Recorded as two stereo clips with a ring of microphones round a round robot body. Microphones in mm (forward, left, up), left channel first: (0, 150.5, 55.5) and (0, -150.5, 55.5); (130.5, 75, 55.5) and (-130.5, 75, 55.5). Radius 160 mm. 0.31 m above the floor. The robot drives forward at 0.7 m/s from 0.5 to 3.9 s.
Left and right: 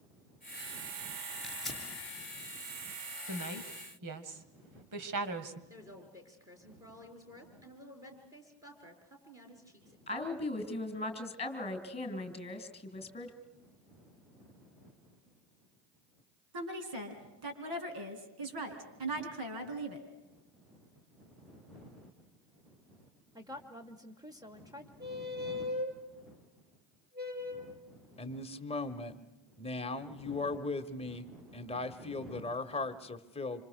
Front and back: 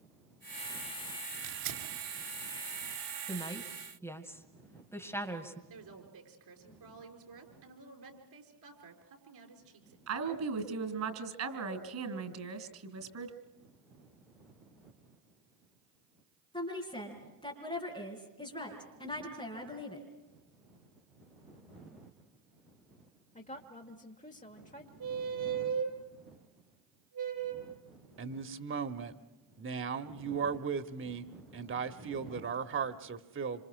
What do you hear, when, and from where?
1.4 s tearing paper: straight behind, 3 m
3.3 s a woman speaking: 70° right, 2 m; by 5.6 s 80° right, 2 m
5.7 s a woman speaking: 170° right, 5 m
10.1 s a woman speaking: 160° left, 3 m
16.5 s a woman speaking: 75° right, 4 m
23.4 s a woman speaking: 25° right, 1.5 m
25.0 s a squeak: 150° right, 3.5 m
28.2 s a woman speaking: 155° left, 1.3 m